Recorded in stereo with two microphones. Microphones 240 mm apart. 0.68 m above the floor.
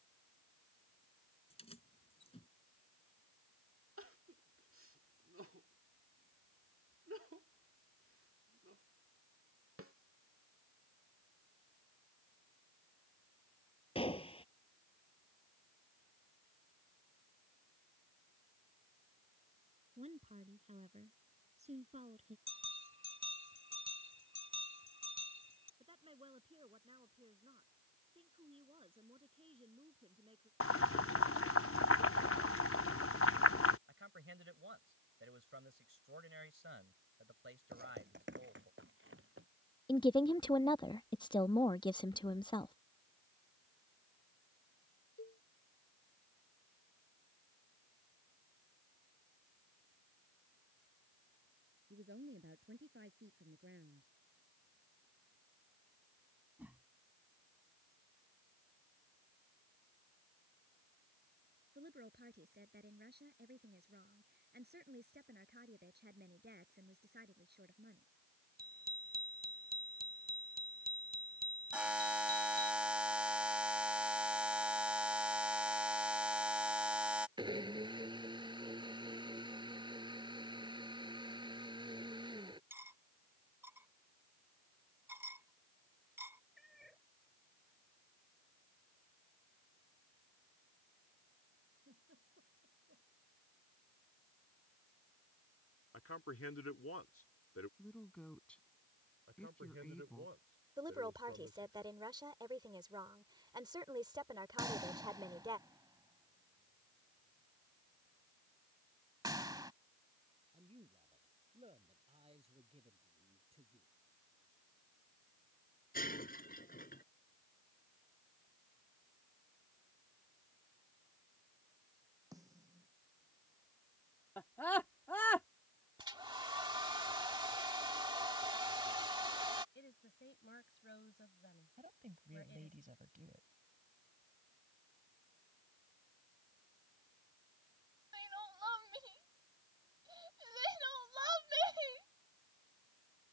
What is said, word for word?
No, no, no. One party, however, soon followed him. But that may well appear what now appears not. Think who he was and what occasion moved him to make this. I comprehended at once that it was from this extraordinary son that the place derived its doleful. In giving him to another, it still more gives him to himself. He was only about twenty-five feet from the ground. The Liberal Party said that in Russia everything is wrong, and certainly Stepan Arkadyevich had many debts and was decidedly short of money. I comprehended at once that it... Little goat. I comprehended at once. The Liberal Party said that in Russia everything is wrong, and certainly Stepan Arkadyevich had many debts. And you, Robert, learn that eyes were given to you to you. Ah! Ah! It is the Saint Mark's Rose of Venice. I don't think real ladies ever do it. They don't love me. They don't love me.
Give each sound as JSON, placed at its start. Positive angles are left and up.
{"t": 1.5, "sound": "keys jangling", "side_deg": 25}
{"t": 4.0, "sound": "crying", "side_deg": -65}
{"t": 9.8, "sound": "a snare drum", "side_deg": -65}
{"t": 13.9, "sound": "a gunshot", "side_deg": 25}
{"t": 20.0, "sound": "a woman speaking", "side_deg": -30}
{"t": 22.5, "sound": "a bell", "side_deg": -25}
{"t": 25.8, "sound": "a woman speaking", "side_deg": -25}
{"t": 30.6, "sound": "boiling", "side_deg": 65}
{"t": 33.9, "sound": "a man speaking", "side_deg": -60}
{"t": 37.7, "sound": "footsteps", "side_deg": -40}
{"t": 39.9, "sound": "a woman speaking", "side_deg": 20}
{"t": 45.2, "sound": "a cowbell", "side_deg": 70}
{"t": 51.9, "sound": "a woman speaking", "side_deg": -55}
{"t": 56.6, "sound": "a whoosh", "side_deg": -5}
{"t": 61.8, "sound": "a woman speaking", "side_deg": -45}
{"t": 68.6, "sound": "a bicycle bell", "side_deg": -40}
{"t": 71.7, "sound": "a buzzer", "side_deg": -5}
{"t": 77.4, "sound": "a blender", "side_deg": -20}
{"t": 82.7, "sound": "cutlery clinking", "side_deg": -10}
{"t": 86.6, "sound": "a cat meowing", "side_deg": 0}
{"t": 91.8, "sound": "a giggle", "side_deg": -60}
{"t": 95.9, "sound": "a man speaking", "side_deg": 70}
{"t": 97.8, "sound": "a woman speaking", "side_deg": 5}
{"t": 99.3, "sound": "a man speaking", "side_deg": -60}
{"t": 100.8, "sound": "a woman speaking", "side_deg": -20}
{"t": 104.6, "sound": "a pop", "side_deg": -15}
{"t": 110.5, "sound": "a man speaking", "side_deg": -25}
{"t": 115.9, "sound": "breaking glass", "side_deg": 40}
{"t": 122.3, "sound": "a snare drum", "side_deg": -15}
{"t": 124.4, "sound": "a scream", "side_deg": 10}
{"t": 126.0, "sound": "a hair dryer", "side_deg": -20}
{"t": 129.8, "sound": "a woman speaking", "side_deg": 50}
{"t": 131.8, "sound": "a woman speaking", "side_deg": -35}
{"t": 138.1, "sound": "crying", "side_deg": -20}